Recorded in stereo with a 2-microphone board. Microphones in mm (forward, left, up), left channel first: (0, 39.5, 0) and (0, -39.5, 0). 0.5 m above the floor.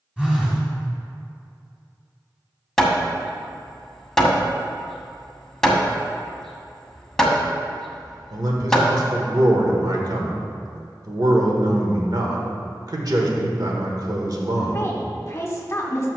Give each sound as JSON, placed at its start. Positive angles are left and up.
{"t": 0.2, "sound": "a phone buzzing", "side_deg": -15, "distance_m": 2.5}
{"t": 2.8, "sound": "hammering", "side_deg": 10, "distance_m": 1.0}
{"t": 8.3, "sound": "a man speaking", "side_deg": -55, "distance_m": 1.3}
{"t": 14.7, "sound": "a woman speaking", "side_deg": 35, "distance_m": 1.3}